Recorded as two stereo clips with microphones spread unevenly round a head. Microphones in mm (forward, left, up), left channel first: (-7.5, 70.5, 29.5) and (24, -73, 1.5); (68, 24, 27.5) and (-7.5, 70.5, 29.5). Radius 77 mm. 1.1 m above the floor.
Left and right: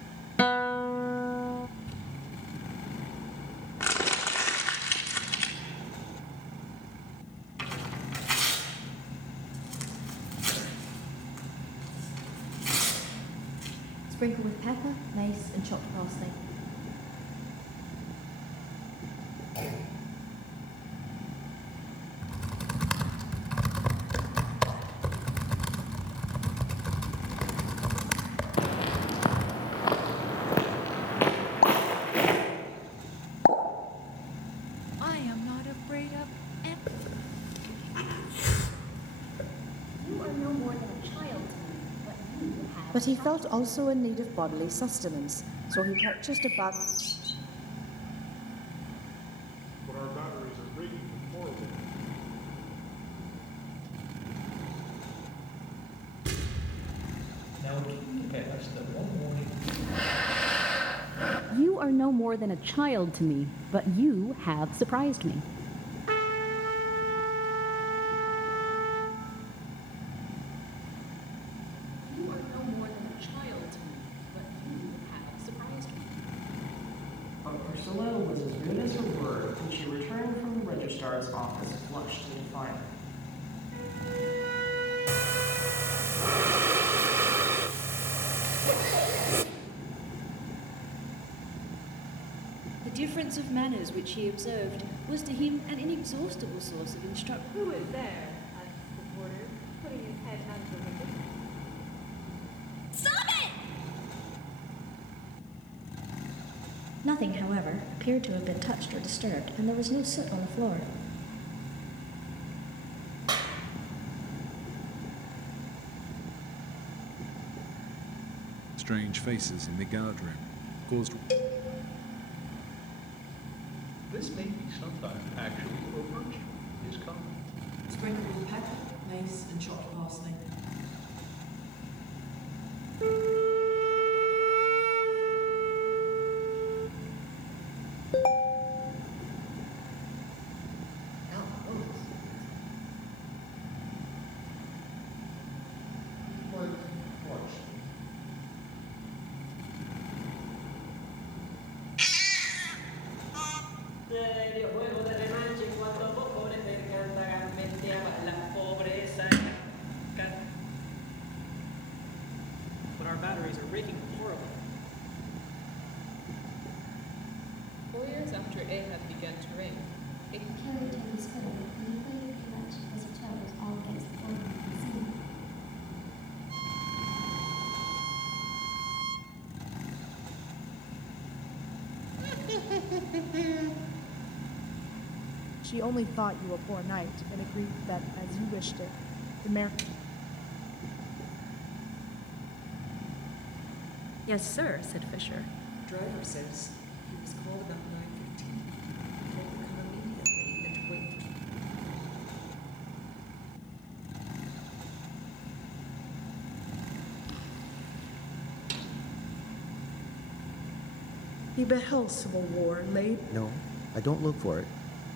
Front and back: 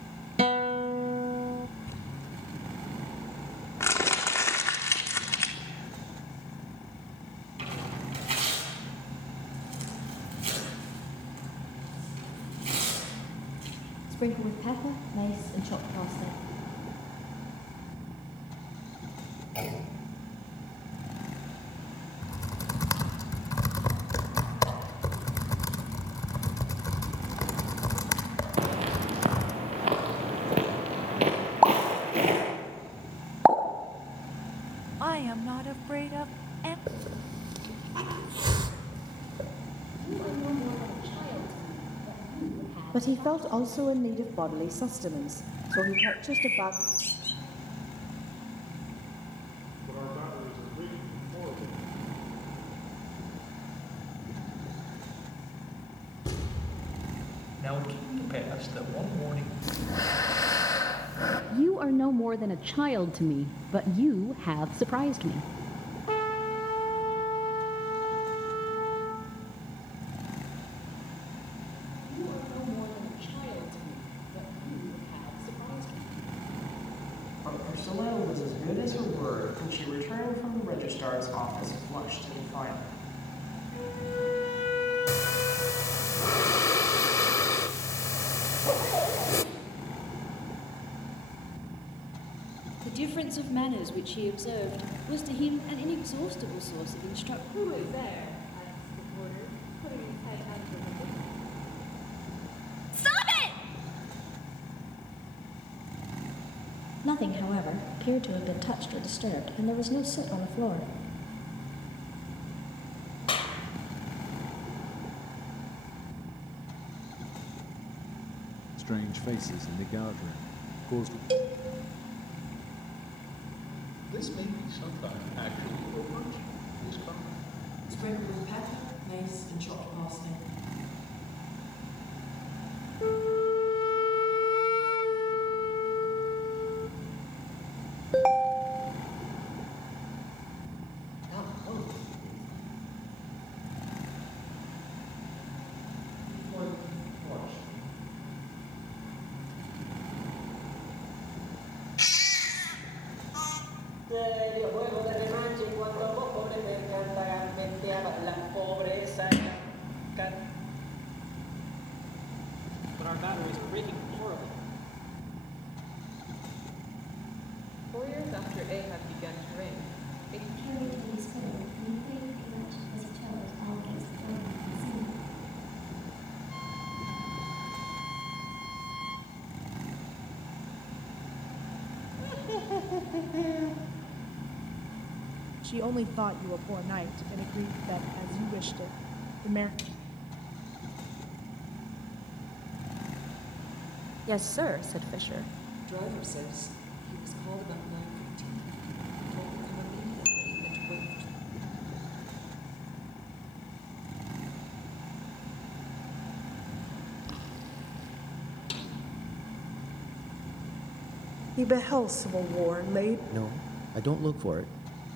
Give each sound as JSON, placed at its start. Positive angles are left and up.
{"t": 0.4, "sound": "a guitar", "azimuth_deg": 175, "distance_m": 0.6}
{"t": 1.9, "sound": "crumpling", "azimuth_deg": 25, "distance_m": 3.5}
{"t": 7.6, "sound": "tearing paper", "azimuth_deg": -170, "distance_m": 9.0}
{"t": 14.1, "sound": "a woman speaking", "azimuth_deg": -45, "distance_m": 1.7}
{"t": 19.6, "sound": "a clunk", "azimuth_deg": 45, "distance_m": 8.0}
{"t": 22.2, "sound": "typing on a keyboard", "azimuth_deg": 20, "distance_m": 2.5}
{"t": 28.6, "sound": "footsteps", "azimuth_deg": 155, "distance_m": 4.0}
{"t": 31.6, "sound": "a pop", "azimuth_deg": 75, "distance_m": 6.0}
{"t": 35.0, "sound": "a woman speaking", "azimuth_deg": 80, "distance_m": 0.7}
{"t": 36.9, "sound": "a hiss", "azimuth_deg": 115, "distance_m": 2.5}
{"t": 40.0, "sound": "a woman speaking", "azimuth_deg": -155, "distance_m": 6.0}
{"t": 42.9, "sound": "a woman speaking", "azimuth_deg": -145, "distance_m": 1.5}
{"t": 45.7, "sound": "a bird", "azimuth_deg": 35, "distance_m": 1.1}
{"t": 49.9, "sound": "a man speaking", "azimuth_deg": -175, "distance_m": 4.5}
{"t": 56.2, "sound": "an explosion", "azimuth_deg": -100, "distance_m": 1.6}
{"t": 57.6, "sound": "a man speaking", "azimuth_deg": 55, "distance_m": 6.0}
{"t": 59.6, "sound": "breathing", "azimuth_deg": 15, "distance_m": 2.5}
{"t": 61.5, "sound": "a woman speaking", "azimuth_deg": -135, "distance_m": 0.6}
{"t": 66.1, "sound": "a trumpet", "azimuth_deg": -85, "distance_m": 1.8}
{"t": 72.0, "sound": "a woman speaking", "azimuth_deg": -70, "distance_m": 5.5}
{"t": 77.4, "sound": "a woman speaking", "azimuth_deg": 25, "distance_m": 9.0}
{"t": 83.7, "sound": "a flute", "azimuth_deg": -55, "distance_m": 3.0}
{"t": 85.1, "sound": "breathing", "azimuth_deg": 5, "distance_m": 1.0}
{"t": 88.4, "sound": "a zipper", "azimuth_deg": -110, "distance_m": 3.0}
{"t": 92.8, "sound": "a woman speaking", "azimuth_deg": -40, "distance_m": 2.5}
{"t": 97.5, "sound": "a woman speaking", "azimuth_deg": 10, "distance_m": 4.0}
{"t": 102.9, "sound": "a shout", "azimuth_deg": 45, "distance_m": 3.0}
{"t": 107.0, "sound": "a woman speaking", "azimuth_deg": -50, "distance_m": 1.9}
{"t": 113.3, "sound": "a clap", "azimuth_deg": -15, "distance_m": 4.0}
{"t": 118.8, "sound": "a man speaking", "azimuth_deg": -95, "distance_m": 0.6}
{"t": 121.3, "sound": "a cowbell", "azimuth_deg": 130, "distance_m": 3.5}
{"t": 124.1, "sound": "a man speaking", "azimuth_deg": 5, "distance_m": 5.5}
{"t": 127.9, "sound": "a woman speaking", "azimuth_deg": -25, "distance_m": 9.5}
{"t": 133.0, "sound": "a flute", "azimuth_deg": -55, "distance_m": 0.7}
{"t": 138.1, "sound": "a ringtone", "azimuth_deg": 75, "distance_m": 0.7}
{"t": 141.3, "sound": "a man speaking", "azimuth_deg": -45, "distance_m": 6.0}
{"t": 146.2, "sound": "a man speaking", "azimuth_deg": 170, "distance_m": 7.5}
{"t": 152.0, "sound": "a baby crying", "azimuth_deg": 15, "distance_m": 3.5}
{"t": 154.1, "sound": "laughter", "azimuth_deg": 105, "distance_m": 4.5}
{"t": 159.3, "sound": "a thud", "azimuth_deg": -60, "distance_m": 2.5}
{"t": 163.0, "sound": "a man speaking", "azimuth_deg": 140, "distance_m": 3.0}
{"t": 167.9, "sound": "a woman speaking", "azimuth_deg": -130, "distance_m": 4.5}
{"t": 170.5, "sound": "a woman speaking", "azimuth_deg": 170, "distance_m": 7.0}
{"t": 176.5, "sound": "a violin", "azimuth_deg": -125, "distance_m": 1.4}
{"t": 182.2, "sound": "laughter", "azimuth_deg": -105, "distance_m": 4.0}
{"t": 185.6, "sound": "a woman speaking", "azimuth_deg": 170, "distance_m": 0.6}
{"t": 189.8, "sound": "a snare drum", "azimuth_deg": -70, "distance_m": 1.8}
{"t": 194.3, "sound": "a woman speaking", "azimuth_deg": 105, "distance_m": 1.1}
{"t": 195.8, "sound": "a woman speaking", "azimuth_deg": 135, "distance_m": 4.5}
{"t": 200.2, "sound": "a chime", "azimuth_deg": -10, "distance_m": 2.0}
{"t": 207.2, "sound": "boiling", "azimuth_deg": 100, "distance_m": 8.5}
{"t": 208.7, "sound": "a snare drum", "azimuth_deg": -40, "distance_m": 4.0}
{"t": 211.6, "sound": "a woman speaking", "azimuth_deg": 90, "distance_m": 1.6}
{"t": 213.3, "sound": "a man speaking", "azimuth_deg": 175, "distance_m": 0.5}